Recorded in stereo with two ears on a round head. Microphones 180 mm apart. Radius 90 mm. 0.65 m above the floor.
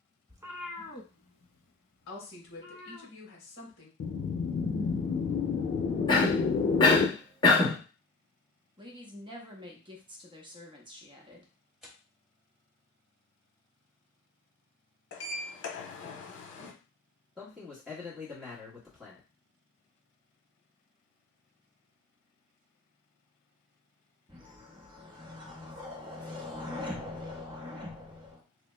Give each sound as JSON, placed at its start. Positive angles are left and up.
{"t": 0.3, "sound": "a cat meowing", "side_deg": -25, "distance_m": 0.6}
{"t": 2.1, "sound": "a woman speaking", "side_deg": 65, "distance_m": 3.0}
{"t": 4.0, "sound": "a whoosh", "side_deg": 40, "distance_m": 0.5}
{"t": 6.1, "sound": "a cough", "side_deg": 20, "distance_m": 1.2}
{"t": 8.8, "sound": "a woman speaking", "side_deg": -25, "distance_m": 0.7}
{"t": 11.8, "sound": "tearing paper", "side_deg": 0, "distance_m": 0.8}
{"t": 15.1, "sound": "a sliding door", "side_deg": 60, "distance_m": 0.8}
{"t": 17.4, "sound": "a man speaking", "side_deg": 0, "distance_m": 1.1}
{"t": 24.3, "sound": "a whoosh", "side_deg": -25, "distance_m": 0.8}